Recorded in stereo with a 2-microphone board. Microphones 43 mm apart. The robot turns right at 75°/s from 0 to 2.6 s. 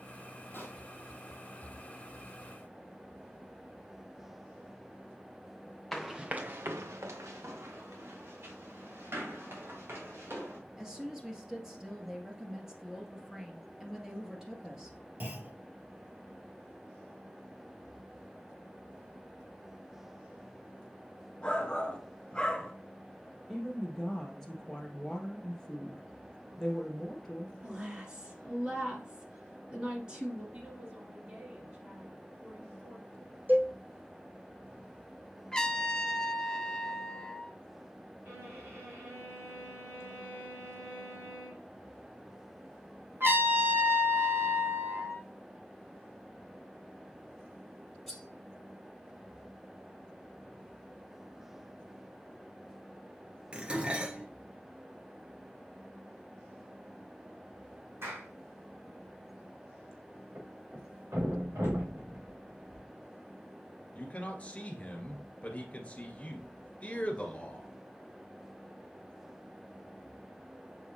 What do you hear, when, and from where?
0.5 s a pop: 55° left (ahead or behind), 1.5 m; by 0.8 s 35° left (ahead or behind), 1.5 m
5.9 s running footsteps: 5° left (ahead or behind), 1.0 m; by 10.6 s 60° right (ahead or behind), 5.5 m
10.8 s a woman speaking: 10° right (ahead or behind), 1.6 m
15.2 s a clunk: 40° right (ahead or behind), 2.5 m
21.4 s a shout: 20° left (ahead or behind), 1.2 m
23.5 s a woman speaking: 15° left (ahead or behind), 1.7 m
27.6 s a woman speaking: 20° right (ahead or behind), 1.6 m
30.5 s a woman speaking: 50° right (ahead or behind), 2 m
33.5 s a cowbell: 45° right (ahead or behind), 1.4 m
35.5 s a trumpet: 15° left (ahead or behind), 0.9 m
38.2 s a violin: 55° right (ahead or behind), 2 m
43.2 s a trumpet: 50° right (ahead or behind), 1.4 m
48.1 s cutlery clinking: centre (ahead or behind), 2 m
53.5 s dishes clattering: 20° right (ahead or behind), 1.0 m
58.0 s a clap: 60° right (ahead or behind), 5 m
60.4 s a thud: 70° right (ahead or behind), 5 m
64.0 s a man speaking: 30° left (ahead or behind), 1.5 m